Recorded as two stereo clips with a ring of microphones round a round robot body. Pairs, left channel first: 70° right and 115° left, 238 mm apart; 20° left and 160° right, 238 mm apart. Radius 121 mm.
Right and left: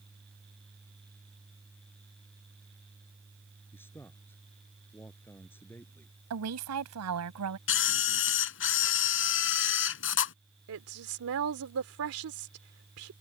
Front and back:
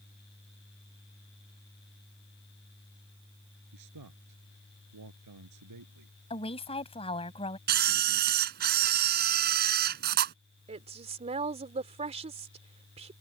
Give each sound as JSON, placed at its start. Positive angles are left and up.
{"t": 3.7, "sound": "a man speaking", "azimuth_deg": -150}
{"t": 6.3, "sound": "a woman speaking", "azimuth_deg": 90}
{"t": 7.7, "sound": "a camera shutter", "azimuth_deg": -105}
{"t": 10.7, "sound": "a woman speaking", "azimuth_deg": 140}